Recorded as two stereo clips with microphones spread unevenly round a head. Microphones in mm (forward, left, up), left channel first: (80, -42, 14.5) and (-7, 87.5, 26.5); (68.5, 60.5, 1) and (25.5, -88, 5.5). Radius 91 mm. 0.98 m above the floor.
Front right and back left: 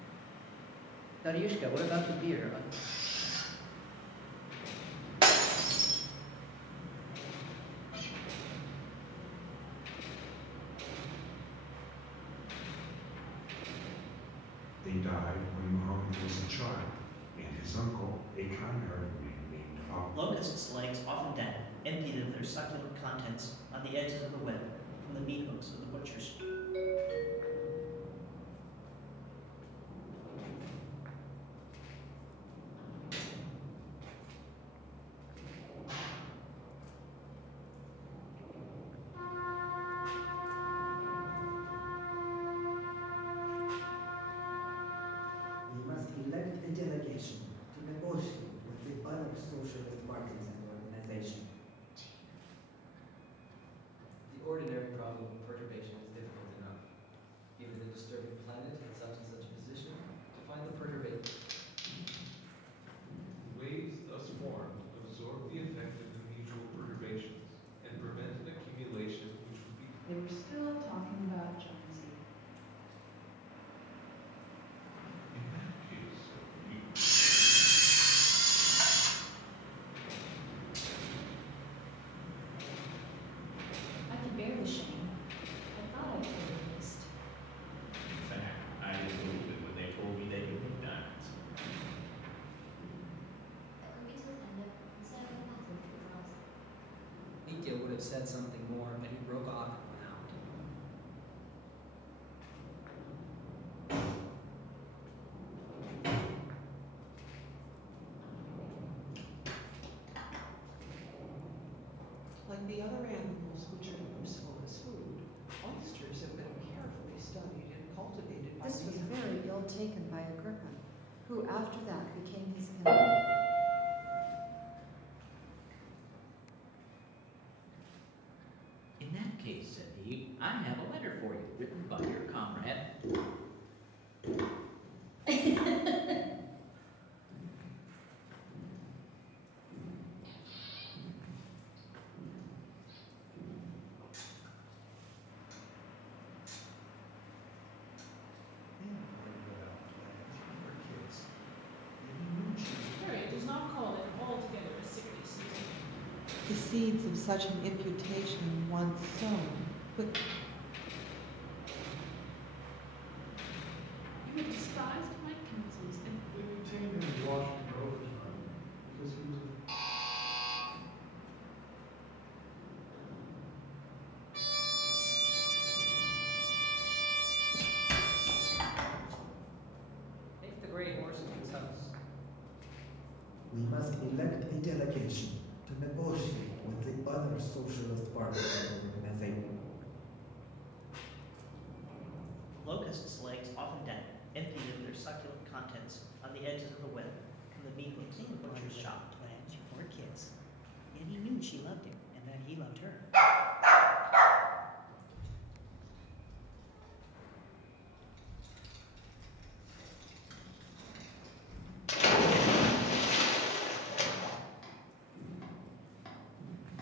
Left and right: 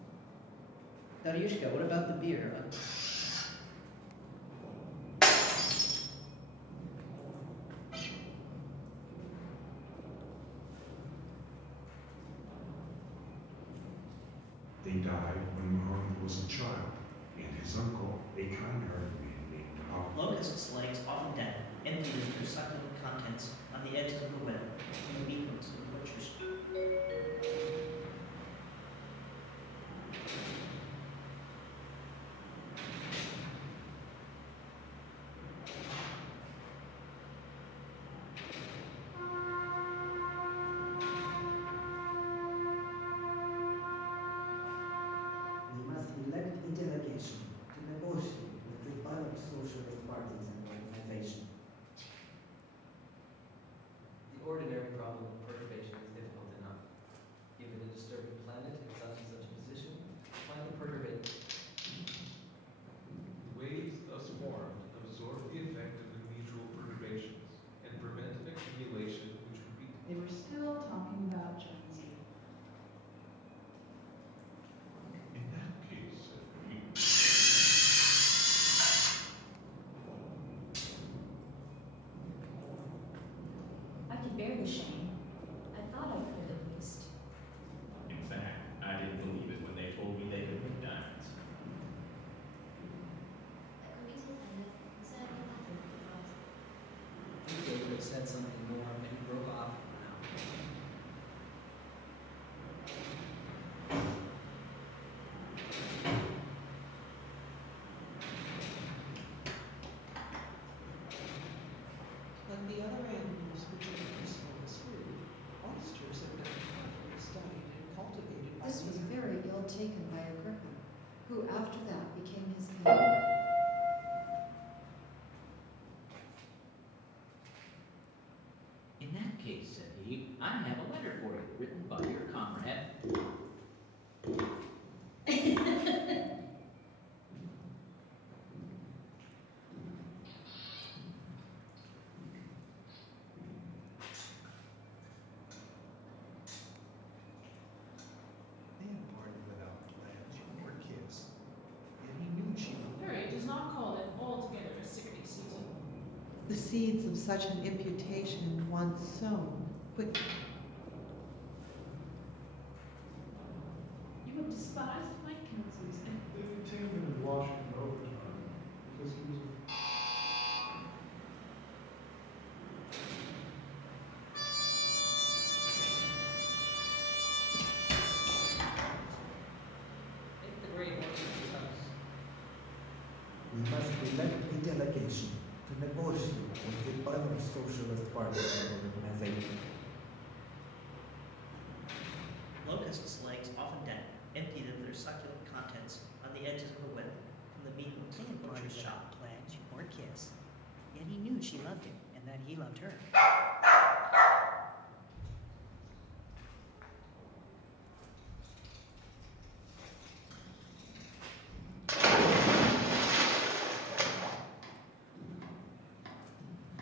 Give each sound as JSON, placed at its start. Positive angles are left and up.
{"t": 1.2, "sound": "a man speaking", "azimuth_deg": 40, "distance_m": 0.7}
{"t": 2.7, "sound": "a squeak", "azimuth_deg": 115, "distance_m": 1.1}
{"t": 5.2, "sound": "breaking glass", "azimuth_deg": 160, "distance_m": 0.6}
{"t": 7.9, "sound": "a guitar", "azimuth_deg": -20, "distance_m": 0.9}
{"t": 14.8, "sound": "a man speaking", "azimuth_deg": -140, "distance_m": 1.2}
{"t": 20.1, "sound": "a man speaking", "azimuth_deg": 80, "distance_m": 1.2}
{"t": 26.4, "sound": "a doorbell", "azimuth_deg": 90, "distance_m": 1.2}
{"t": 33.1, "sound": "a gunshot", "azimuth_deg": 155, "distance_m": 1.0}
{"t": 35.9, "sound": "a gunshot", "azimuth_deg": 70, "distance_m": 0.9}
{"t": 39.1, "sound": "a trumpet", "azimuth_deg": 150, "distance_m": 1.7}
{"t": 45.7, "sound": "a man speaking", "azimuth_deg": 145, "distance_m": 1.7}
{"t": 52.0, "sound": "whispering", "azimuth_deg": 150, "distance_m": 1.3}
{"t": 54.3, "sound": "a man speaking", "azimuth_deg": 160, "distance_m": 1.6}
{"t": 61.2, "sound": "a pop", "azimuth_deg": 75, "distance_m": 0.7}
{"t": 63.5, "sound": "a man speaking", "azimuth_deg": 175, "distance_m": 1.8}
{"t": 70.1, "sound": "a woman speaking", "azimuth_deg": -165, "distance_m": 1.9}
{"t": 75.3, "sound": "a man speaking", "azimuth_deg": -150, "distance_m": 1.5}
{"t": 77.0, "sound": "a camera shutter", "azimuth_deg": 100, "distance_m": 1.1}
{"t": 80.7, "sound": "a splash", "azimuth_deg": -165, "distance_m": 1.8}
{"t": 84.1, "sound": "a woman speaking", "azimuth_deg": 180, "distance_m": 1.7}
{"t": 88.1, "sound": "a man speaking", "azimuth_deg": 115, "distance_m": 1.4}
{"t": 93.8, "sound": "a woman speaking", "azimuth_deg": -160, "distance_m": 1.8}
{"t": 97.5, "sound": "a man speaking", "azimuth_deg": 100, "distance_m": 0.9}
{"t": 103.9, "sound": "a door slam", "azimuth_deg": 170, "distance_m": 2.0}
{"t": 109.1, "sound": "footsteps", "azimuth_deg": -40, "distance_m": 1.1}
{"t": 112.5, "sound": "a woman speaking", "azimuth_deg": -155, "distance_m": 0.8}
{"t": 118.6, "sound": "a woman speaking", "azimuth_deg": 45, "distance_m": 0.8}
{"t": 122.8, "sound": "a piano", "azimuth_deg": -170, "distance_m": 1.9}
{"t": 129.0, "sound": "a man speaking", "azimuth_deg": 125, "distance_m": 0.8}
{"t": 132.0, "sound": "tapping", "azimuth_deg": -55, "distance_m": 1.2}
{"t": 135.3, "sound": "a giggle", "azimuth_deg": 60, "distance_m": 1.0}
{"t": 140.2, "sound": "a squeak", "azimuth_deg": 130, "distance_m": 1.7}
{"t": 144.1, "sound": "a camera shutter", "azimuth_deg": 170, "distance_m": 1.9}
{"t": 148.8, "sound": "a man speaking", "azimuth_deg": -95, "distance_m": 0.7}
{"t": 153.0, "sound": "a woman speaking", "azimuth_deg": 95, "distance_m": 0.6}
{"t": 156.5, "sound": "a woman speaking", "azimuth_deg": 75, "distance_m": 0.5}
{"t": 160.1, "sound": "a dropped coin", "azimuth_deg": -155, "distance_m": 0.6}
{"t": 164.2, "sound": "a woman speaking", "azimuth_deg": 115, "distance_m": 0.6}
{"t": 166.2, "sound": "a man speaking", "azimuth_deg": 150, "distance_m": 2.0}
{"t": 169.7, "sound": "a buzzer", "azimuth_deg": 65, "distance_m": 1.4}
{"t": 174.3, "sound": "a trumpet", "azimuth_deg": 150, "distance_m": 1.6}
{"t": 177.5, "sound": "footsteps", "azimuth_deg": 20, "distance_m": 1.3}
{"t": 180.4, "sound": "a man speaking", "azimuth_deg": 50, "distance_m": 0.8}
{"t": 183.5, "sound": "a man speaking", "azimuth_deg": -30, "distance_m": 0.8}
{"t": 188.3, "sound": "a gasp", "azimuth_deg": -60, "distance_m": 1.1}
{"t": 192.6, "sound": "a man speaking", "azimuth_deg": -140, "distance_m": 0.5}
{"t": 198.2, "sound": "a man speaking", "azimuth_deg": -10, "distance_m": 0.5}
{"t": 203.1, "sound": "a dog barking", "azimuth_deg": 95, "distance_m": 1.4}
{"t": 205.1, "sound": "a child speaking", "azimuth_deg": 135, "distance_m": 1.2}
{"t": 211.9, "sound": "a splash", "azimuth_deg": -35, "distance_m": 0.6}
{"t": 214.6, "sound": "chopping", "azimuth_deg": -140, "distance_m": 0.8}